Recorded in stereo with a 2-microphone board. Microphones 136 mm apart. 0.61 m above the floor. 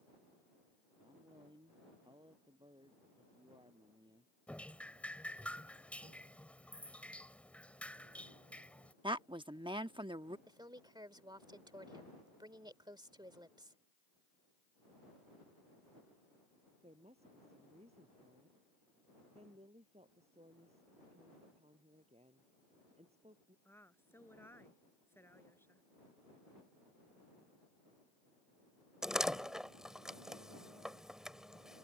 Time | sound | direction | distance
1.0 | a man speaking | 40° right (ahead or behind) | ?
4.5 | dripping | 10° left (ahead or behind) | ?
9.0 | a woman speaking | 40° right (ahead or behind) | ?
10.5 | a woman speaking | 35° right (ahead or behind) | ?
16.8 | a woman speaking | 55° right (ahead or behind) | ?
23.6 | a woman speaking | 20° left (ahead or behind) | ?
29.0 | a door slam | 5° right (ahead or behind) | ?